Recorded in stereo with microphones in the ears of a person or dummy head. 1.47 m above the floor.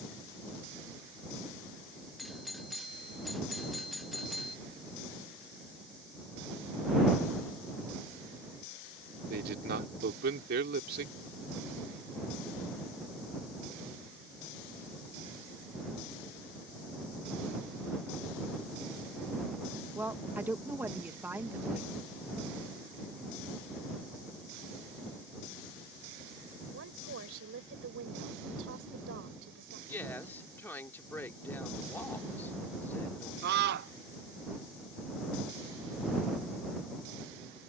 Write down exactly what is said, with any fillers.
They did not open their lip sync. Well, I don't know whether you'd find them. Once more, she lifted the window and tossed the dog to the side. Yes, trying to break down the walls. Ah!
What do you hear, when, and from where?
2.2 s a doorbell: 5° left (ahead or behind)
9.3 s a man speaking: 55° right (ahead or behind)
19.9 s a woman speaking: 10° right (ahead or behind)
26.7 s a woman speaking: 85° right
29.9 s a woman speaking: 15° left (ahead or behind)
33.4 s a scream: 50° right (ahead or behind)